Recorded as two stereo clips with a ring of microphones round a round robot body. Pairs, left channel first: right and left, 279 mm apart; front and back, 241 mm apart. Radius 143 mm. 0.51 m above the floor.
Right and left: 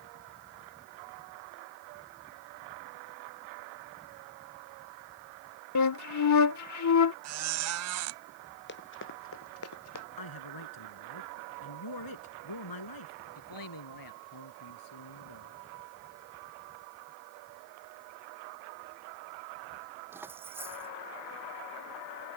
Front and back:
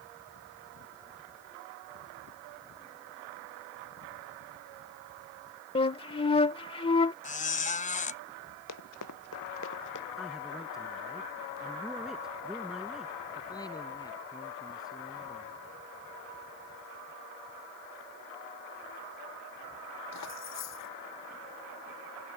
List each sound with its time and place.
5.8 s a flute: 70° right
7.2 s a squeak: 55° left
8.7 s running footsteps: 35° right; by 10.1 s 55° right
10.2 s a man speaking: 90° right
13.3 s a man speaking: 80° right
20.1 s keys jangling: 5° left